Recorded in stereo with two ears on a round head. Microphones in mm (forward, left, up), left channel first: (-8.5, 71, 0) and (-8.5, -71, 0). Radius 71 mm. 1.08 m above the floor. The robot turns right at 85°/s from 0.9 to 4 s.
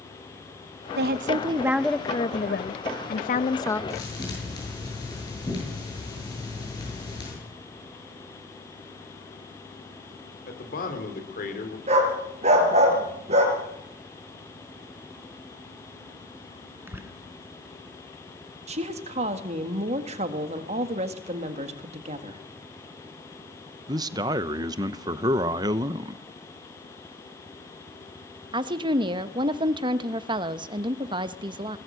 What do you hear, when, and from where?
1.0 s a woman speaking: 75° right, 0.9 m; by 3.8 s 170° left, 0.9 m
3.9 s a thud: 20° left (ahead or behind), 9 m; by 7.3 s 25° left (ahead or behind), 9 m
10.5 s a man speaking: 60° left (ahead or behind), 3.5 m
11.9 s a dog barking: 45° right (ahead or behind), 4.5 m
16.9 s a squeak: 15° right (ahead or behind), 2 m
18.7 s a woman speaking: 45° right (ahead or behind), 1.8 m
23.9 s a man speaking: 25° right (ahead or behind), 0.8 m
28.5 s a woman speaking: 30° right (ahead or behind), 0.9 m